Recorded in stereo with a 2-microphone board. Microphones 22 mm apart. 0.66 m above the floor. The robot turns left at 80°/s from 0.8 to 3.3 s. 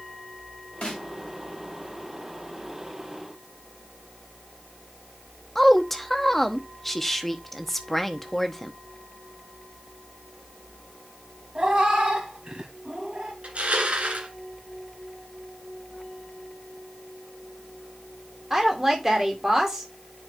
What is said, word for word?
"Oh, Tom!" she shrieked and sprang toward him. "I don't like that, Eight Boss.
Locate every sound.
0.8 s a snare drum: 60° left (ahead or behind), 4.5 m; by 1.0 s 45° left (ahead or behind), 4.5 m
5.5 s a woman speaking: 5° left (ahead or behind), 0.9 m
11.6 s a cat meowing: 40° right (ahead or behind), 1.7 m
13.4 s crushing: 75° right (ahead or behind), 1.9 m
18.5 s a woman speaking: 20° right (ahead or behind), 2 m